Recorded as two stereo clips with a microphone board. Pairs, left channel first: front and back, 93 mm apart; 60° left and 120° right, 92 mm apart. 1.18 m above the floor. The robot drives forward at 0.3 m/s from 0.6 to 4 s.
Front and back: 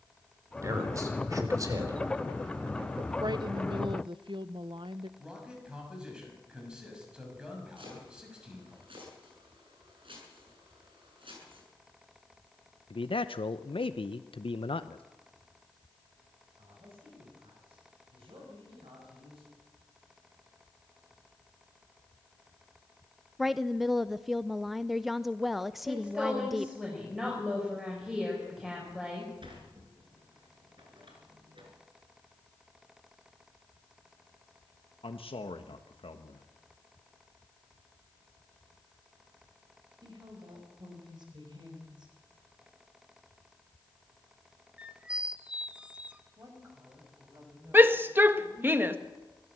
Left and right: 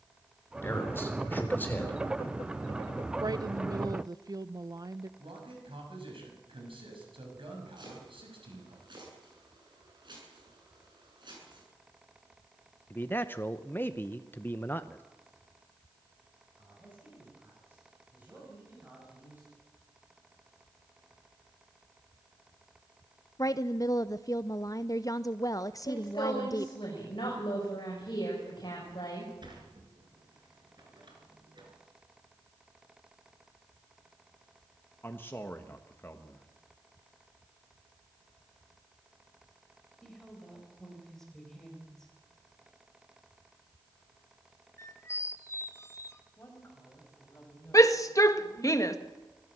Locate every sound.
0.6 s a man speaking: 125° left, 3.5 m; by 2.0 s 130° left, 4 m
3.2 s a woman speaking: 155° right, 0.6 m; by 5.1 s 160° right, 0.7 m
5.2 s a man speaking: 100° right, 6.5 m
7.8 s chopping: 155° right, 8 m
12.9 s a man speaking: 5° right, 0.8 m
16.6 s a man speaking: 170° left, 8 m
23.4 s a woman speaking: 95° left, 0.5 m
25.9 s a woman speaking: 100° left, 5.5 m
29.4 s a sliding door: 155° right, 4.5 m
35.0 s a man speaking: 5° right, 1.2 m
40.0 s a woman speaking: 145° left, 5 m
44.8 s a squeak: 110° left, 0.9 m
46.4 s a woman speaking: 130° left, 6.5 m
47.7 s a shout: 115° left, 1.4 m